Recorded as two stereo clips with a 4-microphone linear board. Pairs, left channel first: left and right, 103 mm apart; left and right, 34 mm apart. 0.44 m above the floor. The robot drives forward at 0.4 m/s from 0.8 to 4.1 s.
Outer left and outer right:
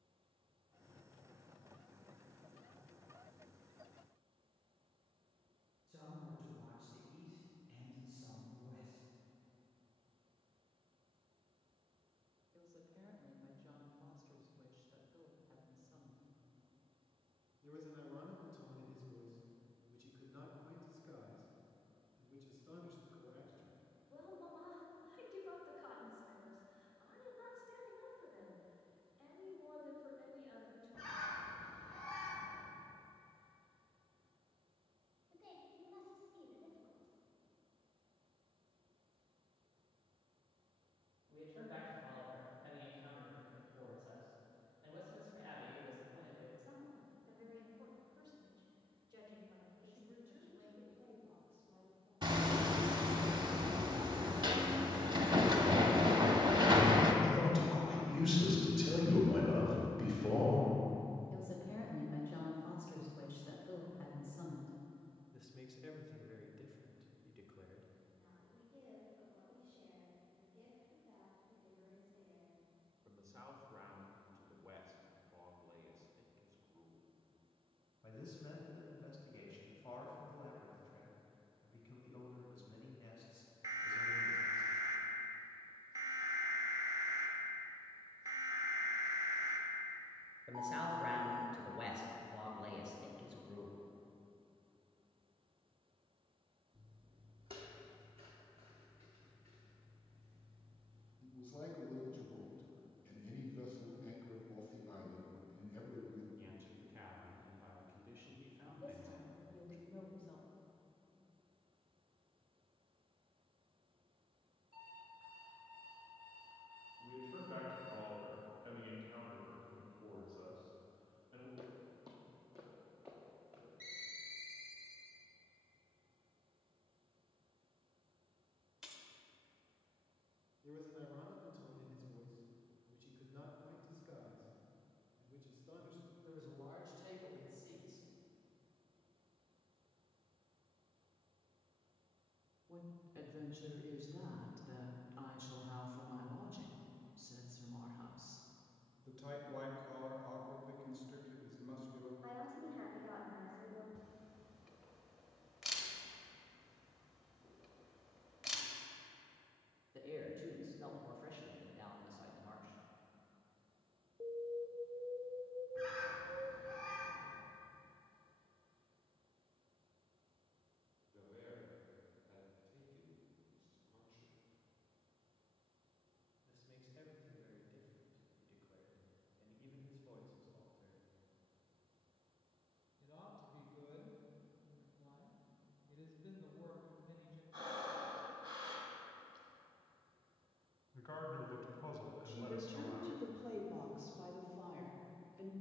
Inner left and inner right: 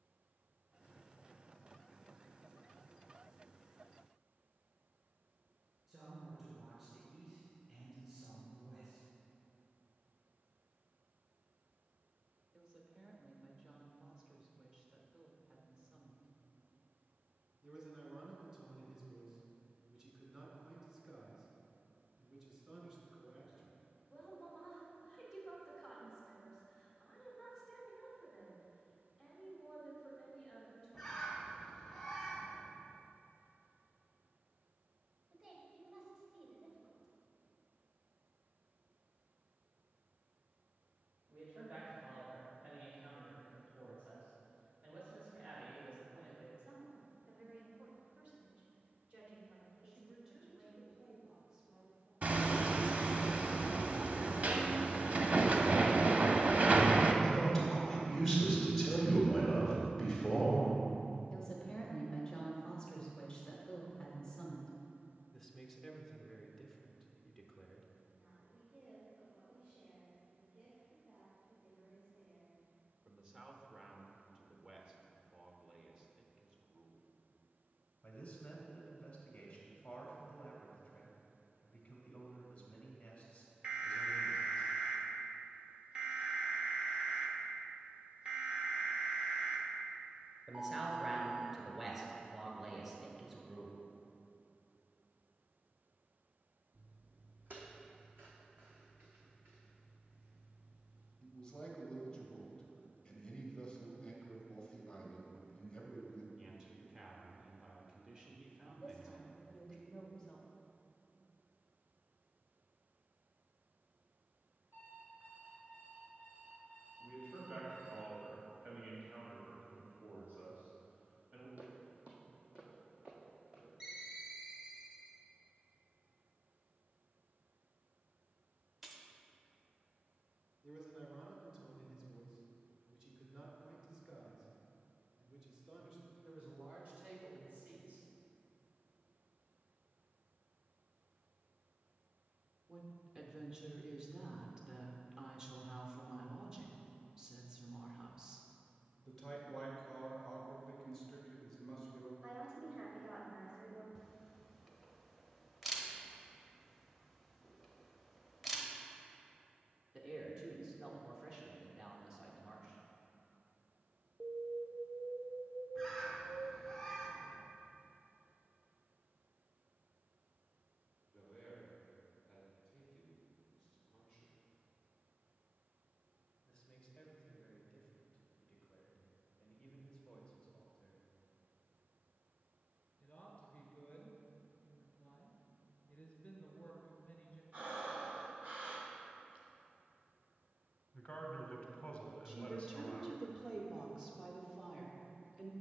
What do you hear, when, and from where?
5.9 s a man speaking: 15° right (ahead or behind), 1.7 m
12.5 s a woman speaking: 35° right (ahead or behind), 1.2 m
17.6 s a man speaking: 25° right (ahead or behind), 1.9 m
24.1 s a woman speaking: 5° right (ahead or behind), 2 m
30.9 s a bird: 5° left (ahead or behind), 1.1 m
35.3 s a woman speaking: 40° right (ahead or behind), 2.0 m
41.3 s a man speaking: 55° right (ahead or behind), 1.5 m
46.6 s a woman speaking: 45° right (ahead or behind), 1.6 m
49.9 s a woman speaking: 20° right (ahead or behind), 1.1 m
52.2 s hammering: 50° right (ahead or behind), 0.5 m
57.2 s a man speaking: centre (ahead or behind), 1.9 m
61.3 s a woman speaking: 20° left (ahead or behind), 0.9 m
65.3 s a man speaking: centre (ahead or behind), 0.8 m
68.1 s a woman speaking: 40° right (ahead or behind), 1.8 m
73.0 s a man speaking: 30° right (ahead or behind), 1.0 m
78.0 s a man speaking: 25° left (ahead or behind), 1.1 m
83.6 s an alarm: 30° right (ahead or behind), 0.9 m
90.5 s a man speaking: 10° right (ahead or behind), 1.5 m
96.7 s footsteps: 55° right (ahead or behind), 0.7 m; by 101.1 s 80° right, 3 m
101.2 s a man speaking: 20° left (ahead or behind), 1.2 m
106.4 s a man speaking: 20° right (ahead or behind), 1.1 m
108.8 s a woman speaking: 15° left (ahead or behind), 1.5 m
114.7 s an alarm clock: 65° right (ahead or behind), 2.5 m
117.0 s a man speaking: 60° right (ahead or behind), 2 m
121.6 s footsteps: 60° right (ahead or behind), 1.1 m; by 123.7 s 20° right (ahead or behind), 3 m
123.8 s a ringtone: 15° right (ahead or behind), 1.6 m
128.8 s keys jangling: 5° right (ahead or behind), 0.8 m
130.6 s a man speaking: 20° right (ahead or behind), 1.2 m
136.2 s a man speaking: 45° right (ahead or behind), 1.6 m
142.7 s a woman speaking: 25° right (ahead or behind), 0.8 m
149.1 s a man speaking: centre (ahead or behind), 1.2 m
152.2 s a woman speaking: 45° right (ahead or behind), 1.9 m
153.9 s a camera shutter: 5° right (ahead or behind), 0.8 m
159.9 s a man speaking: 25° right (ahead or behind), 1.1 m
164.2 s an alarm: 40° right (ahead or behind), 0.5 m
165.8 s a bird: 5° left (ahead or behind), 0.8 m
171.1 s a man speaking: 15° right (ahead or behind), 1.4 m
176.4 s a man speaking: 20° left (ahead or behind), 1.3 m
183.0 s a woman speaking: 40° left (ahead or behind), 1.3 m
187.5 s breathing: 50° right (ahead or behind), 1.0 m
190.9 s a man speaking: 35° left (ahead or behind), 0.9 m
192.2 s a woman speaking: 20° right (ahead or behind), 1.0 m